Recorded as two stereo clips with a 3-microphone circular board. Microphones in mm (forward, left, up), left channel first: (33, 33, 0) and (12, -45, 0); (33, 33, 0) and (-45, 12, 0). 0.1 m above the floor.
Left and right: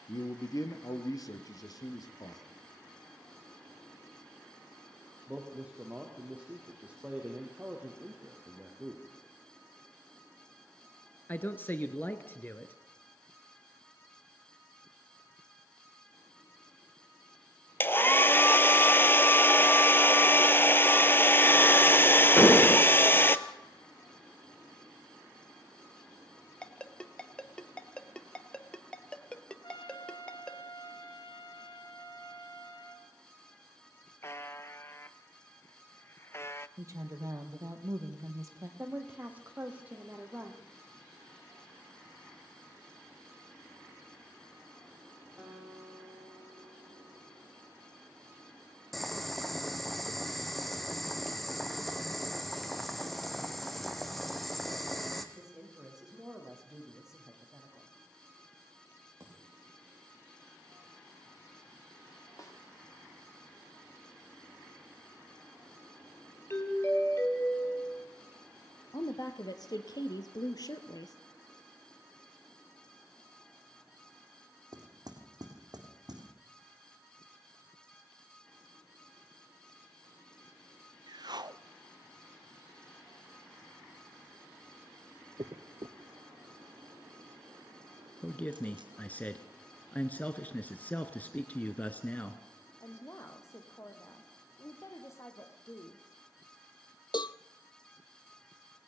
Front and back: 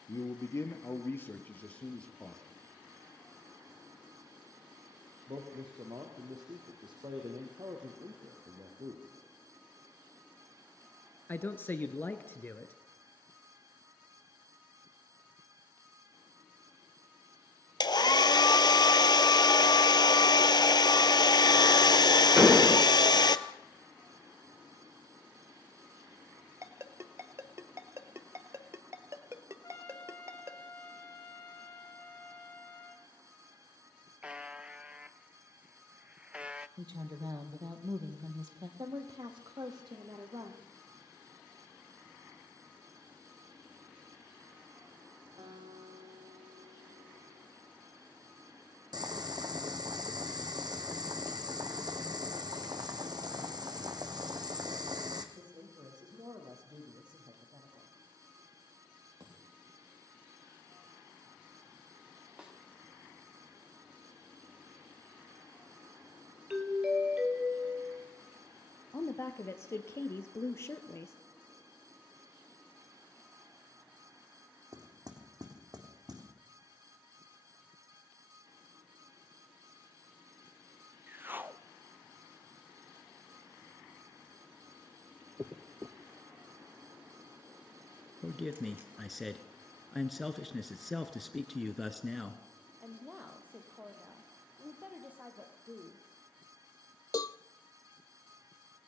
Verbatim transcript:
We will begin our researches as soon as possible. Both Mister Monk and Miss Dietrich displayed an intelligent interest in that group. I don't say you'd like to do it. He turned around without moving from his place. Someone passed close to him at a run. This inference is more or less dubious and hypothetical. On the back of it stood Katie's blue shirtwaist. Forgive me, I said. I am selfishness itself to speak to you thus now. And now, said Corval, we'd better decide what to do.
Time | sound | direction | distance
0.1 | a man speaking | 45° left | 3 m
5.3 | a man speaking | straight behind | 3.5 m
11.3 | a man speaking | 45° left | 1.4 m
17.8 | a hair dryer | 15° left | 0.9 m
22.4 | an explosion | 125° left | 1.5 m
26.6 | a ringtone | 150° left | 1.7 m
29.6 | a trumpet | 60° left | 4.5 m
34.2 | a buzzer | 120° left | 0.8 m
36.8 | a woman speaking | 150° right | 3 m
38.8 | a woman speaking | 175° right | 4 m
45.4 | a guitar | 175° left | 7.5 m
48.9 | boiling | 160° left | 2 m
55.4 | a man speaking | 170° left | 7 m
59.2 | a dropped coin | 160° right | 5.5 m
62.4 | a snare drum | 115° left | 4.5 m
66.5 | a doorbell | 120° left | 4 m
68.9 | a woman speaking | 60° left | 2 m
74.7 | knocking | 135° right | 3 m
81.1 | a whoosh | 105° right | 0.8 m
85.4 | a dropped coin | 100° right | 1.1 m
88.2 | a man speaking | 105° left | 1.2 m
92.8 | a woman speaking | 125° left | 3 m
97.1 | a cowbell | 55° left | 0.6 m